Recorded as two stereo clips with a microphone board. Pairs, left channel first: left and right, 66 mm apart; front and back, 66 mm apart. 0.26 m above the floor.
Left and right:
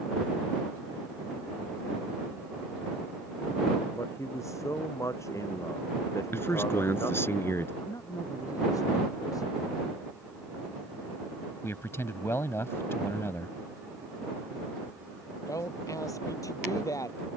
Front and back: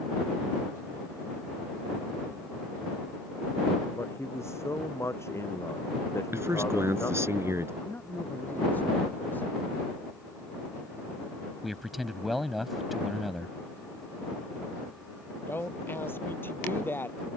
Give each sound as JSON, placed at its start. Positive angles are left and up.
{"t": 3.9, "sound": "a man speaking", "azimuth_deg": 45}
{"t": 6.3, "sound": "a man speaking", "azimuth_deg": 135}
{"t": 7.8, "sound": "a man speaking", "azimuth_deg": 60}
{"t": 11.6, "sound": "a man speaking", "azimuth_deg": 90}
{"t": 15.5, "sound": "a woman speaking", "azimuth_deg": 55}